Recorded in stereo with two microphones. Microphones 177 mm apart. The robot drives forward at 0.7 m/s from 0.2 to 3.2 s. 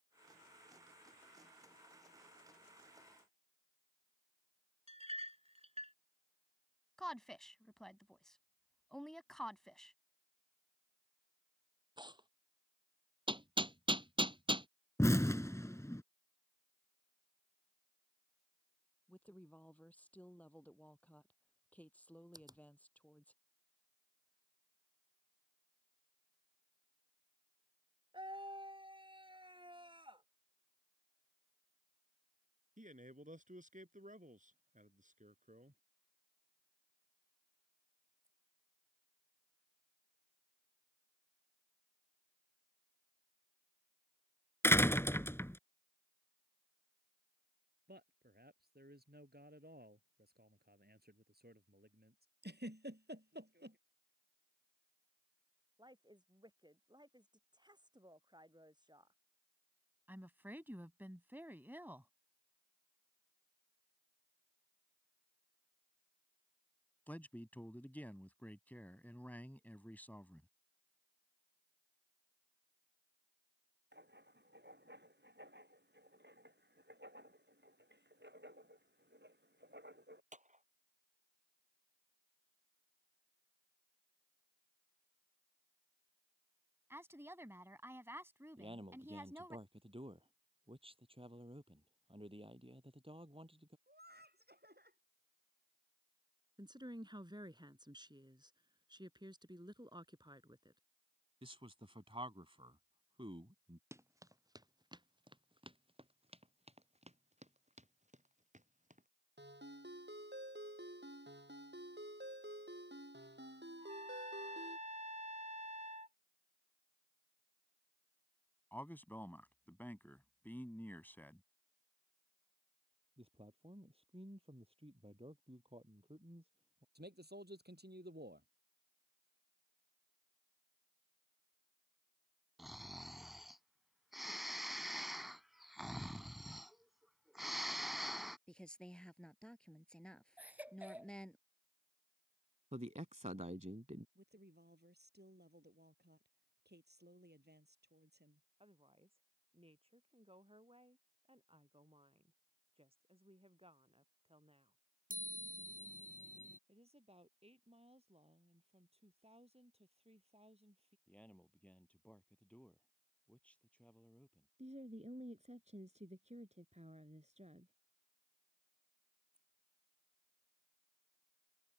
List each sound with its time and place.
4.9 s a clink: 35° right (ahead or behind)
7.0 s a woman speaking: 5° left (ahead or behind)
12.0 s tearing paper: 25° right (ahead or behind)
13.3 s hammering: 30° right (ahead or behind)
15.0 s an explosion: 15° left (ahead or behind)
19.1 s a woman speaking: 10° left (ahead or behind)
22.3 s a finger snap: 20° right (ahead or behind)
28.1 s a scream: 30° right (ahead or behind)
32.8 s a man speaking: 45° right (ahead or behind)
38.2 s keys jangling: 20° right (ahead or behind)
44.6 s a door slam: 15° left (ahead or behind)
47.9 s a man speaking: 65° right (ahead or behind)
52.4 s a giggle: 70° right (ahead or behind)
55.8 s a woman speaking: 25° right (ahead or behind)
60.1 s a woman speaking: 10° right (ahead or behind)
67.1 s a man speaking: 10° left (ahead or behind)
73.9 s writing: 80° right
80.3 s a clap: 45° right (ahead or behind)
86.9 s a woman speaking: 15° right (ahead or behind)
88.6 s a man speaking: 30° right (ahead or behind)
93.9 s laughter: 65° right (ahead or behind)
96.6 s a woman speaking: 25° right (ahead or behind)
101.4 s a man speaking: 30° right (ahead or behind)
103.9 s running footsteps: 15° right (ahead or behind); by 109.1 s 45° right (ahead or behind)
109.4 s a ringtone: 80° right
113.8 s a trumpet: 40° right (ahead or behind)
118.7 s a man speaking: 10° left (ahead or behind)
123.2 s a man speaking: 35° right (ahead or behind)
127.0 s a man speaking: 70° right (ahead or behind)
132.6 s snoring: centre (ahead or behind)
138.5 s a woman speaking: 5° left (ahead or behind)
140.4 s a baby crying: 10° right (ahead or behind)
142.7 s a man speaking: 40° right (ahead or behind)
144.2 s a woman speaking: 70° right (ahead or behind)
148.6 s a woman speaking: 35° right (ahead or behind)
155.1 s a chime: 50° right (ahead or behind)
156.7 s a woman speaking: 35° right (ahead or behind)
161.1 s a man speaking: 5° left (ahead or behind)
164.6 s a woman speaking: 40° right (ahead or behind)
169.3 s keys jangling: 5° right (ahead or behind)